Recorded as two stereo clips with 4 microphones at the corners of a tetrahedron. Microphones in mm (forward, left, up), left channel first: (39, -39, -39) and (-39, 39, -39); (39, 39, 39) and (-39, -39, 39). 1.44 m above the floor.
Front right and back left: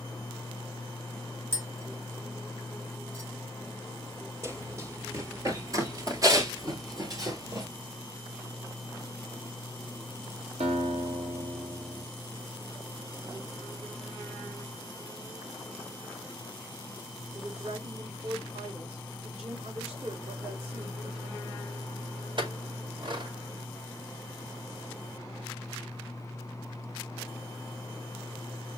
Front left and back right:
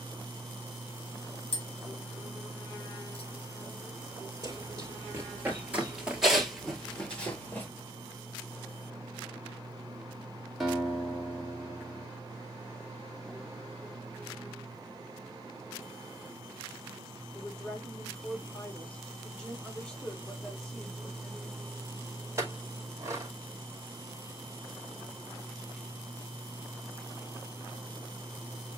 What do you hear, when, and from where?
1.5 s tapping: 75° left, 0.9 m
4.4 s running footsteps: 175° right, 1.9 m; by 7.7 s 105° left, 1.8 m
10.6 s a guitar: 135° left, 1.9 m
17.3 s a woman speaking: 130° left, 2.5 m
22.4 s a clink: 165° left, 1.1 m